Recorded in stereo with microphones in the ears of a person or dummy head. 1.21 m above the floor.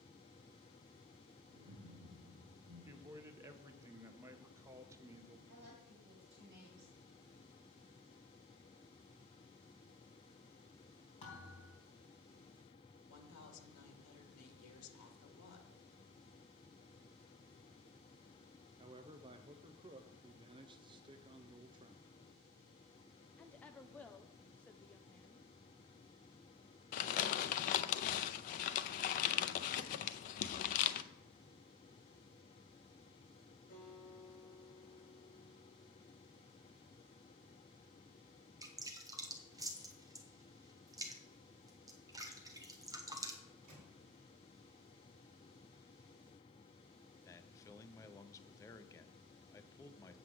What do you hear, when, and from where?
1.5 s laughter: 15° right (ahead or behind), 3.5 m; by 2.8 s 25° right (ahead or behind), 4.5 m
2.9 s a man speaking: 15° right (ahead or behind), 0.8 m
5.5 s a woman speaking: 45° right (ahead or behind), 5.5 m
11.2 s a thud: 30° left (ahead or behind), 3.5 m
13.1 s a woman speaking: 75° left (ahead or behind), 2 m
18.8 s a man speaking: 20° right (ahead or behind), 0.5 m
23.4 s a woman speaking: 5° left (ahead or behind), 0.6 m
26.9 s crumpling: 45° left (ahead or behind), 0.5 m
33.7 s a guitar: 45° left (ahead or behind), 4.5 m
38.6 s dripping: 15° right (ahead or behind), 0.8 m
43.4 s a microwave: 60° right (ahead or behind), 2.5 m
47.2 s a man speaking: 15° left (ahead or behind), 0.6 m